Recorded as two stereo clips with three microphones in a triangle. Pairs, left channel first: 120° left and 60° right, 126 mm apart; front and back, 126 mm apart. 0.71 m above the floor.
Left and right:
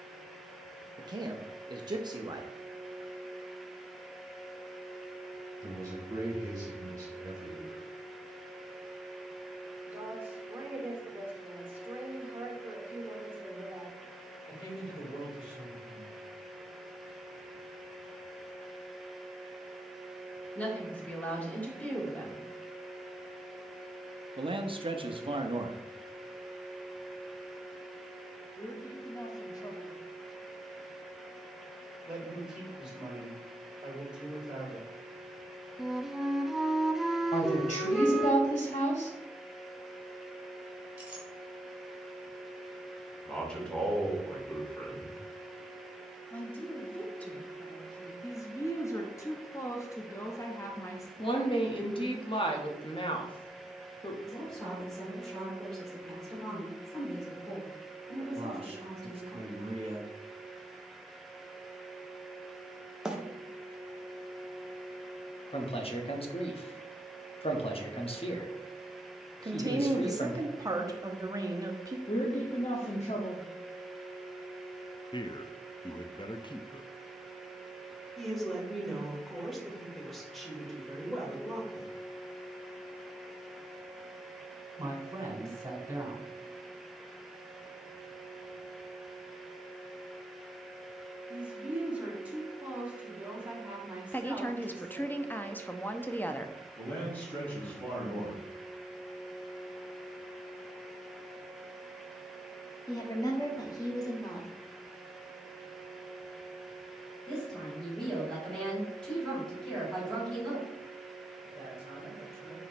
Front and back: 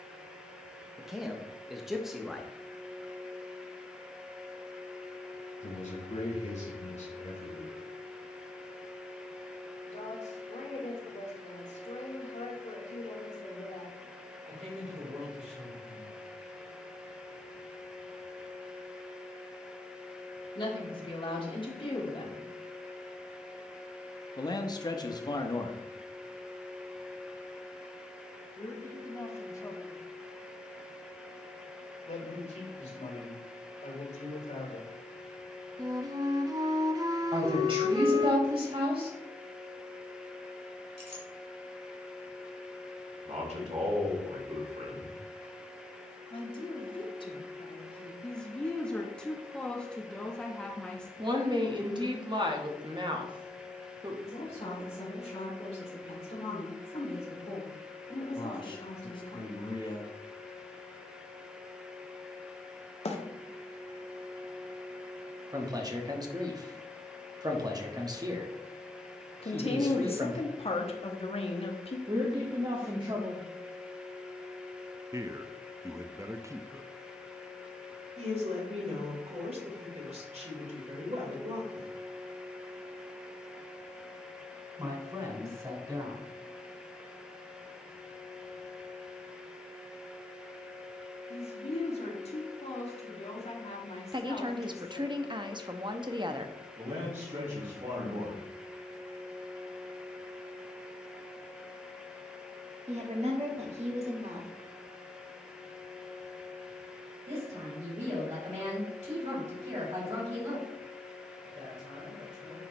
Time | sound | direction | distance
1.0 | a man speaking | 95° right | 0.8 m
5.6 | a man speaking | straight ahead | 2.5 m
9.9 | a woman speaking | 10° left | 2 m
14.5 | a man speaking | 165° left | 4 m
20.6 | a woman speaking | 45° left | 1.8 m
24.4 | a man speaking | 40° right | 0.8 m
28.6 | a woman speaking | 65° left | 1.1 m
32.0 | a man speaking | 25° left | 3.5 m
35.8 | a flute | 145° right | 0.5 m
37.3 | a woman speaking | 135° left | 3 m
41.0 | a clink | 140° right | 3 m
43.2 | a man speaking | 160° right | 2.5 m
46.3 | a woman speaking | 45° left | 1.6 m
48.2 | a woman speaking | 75° left | 0.9 m
51.2 | a woman speaking | 145° left | 1.2 m
54.3 | a woman speaking | 35° left | 2.5 m
58.4 | a man speaking | 40° right | 1.6 m
63.0 | a bird | 25° left | 1.1 m
65.5 | a man speaking | 130° left | 1.2 m
69.4 | a woman speaking | 10° right | 1.0 m
72.1 | a woman speaking | 135° left | 1.0 m
75.1 | a man speaking | 130° left | 0.5 m
78.2 | a woman speaking | 150° right | 2 m
84.8 | a man speaking | 125° right | 2.5 m
91.3 | a woman speaking | 15° left | 1.9 m
94.1 | a woman speaking | 175° right | 0.7 m
96.8 | a man speaking | 165° right | 4 m
102.9 | a woman speaking | 175° left | 1.4 m
107.3 | a woman speaking | 155° right | 3.5 m
111.4 | a man speaking | 175° right | 3 m